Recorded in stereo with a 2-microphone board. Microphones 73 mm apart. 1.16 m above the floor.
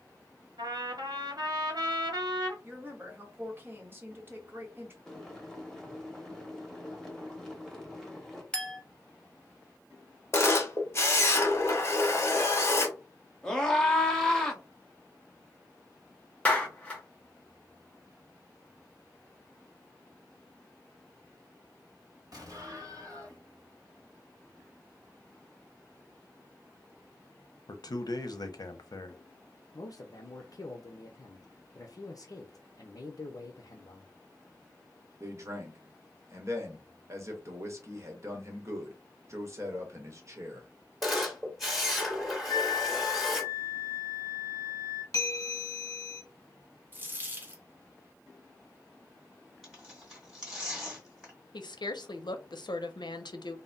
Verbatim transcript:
You remember how poor Cain seemed to take great interest. For two days they camped there. Most of them were killed in the attempt, but a few escaped and made their way to Hendon. They drank, and then, as if the whiskey had done him good, Joe sat up in his chair. He scarcely looked the sort of man to do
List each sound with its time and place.
0.6 s a trumpet: 70° right (ahead or behind), 1.3 m
2.6 s a woman speaking: 30° right (ahead or behind), 0.9 m
5.1 s boiling: 5° left (ahead or behind), 0.7 m
8.5 s a clink: 15° left (ahead or behind), 0.6 m
10.3 s a camera shutter: 35° left (ahead or behind), 0.8 m
13.4 s a scream: 10° left (ahead or behind), 1.0 m
16.4 s a clap: 15° left (ahead or behind), 0.9 m
22.3 s an explosion: 55° right (ahead or behind), 1.2 m
27.7 s a man speaking: 65° left (ahead or behind), 0.6 m
29.7 s a man speaking: 50° left (ahead or behind), 0.5 m
35.2 s a man speaking: 40° right (ahead or behind), 1.0 m
41.0 s a camera shutter: centre (ahead or behind), 1.1 m
42.5 s a flute: 25° right (ahead or behind), 1.3 m
45.1 s a bell: 40° left (ahead or behind), 1.3 m
46.9 s a dropped coin: 25° right (ahead or behind), 0.6 m
49.6 s tearing paper: 5° right (ahead or behind), 1.5 m
51.5 s a woman speaking: 85° left, 0.6 m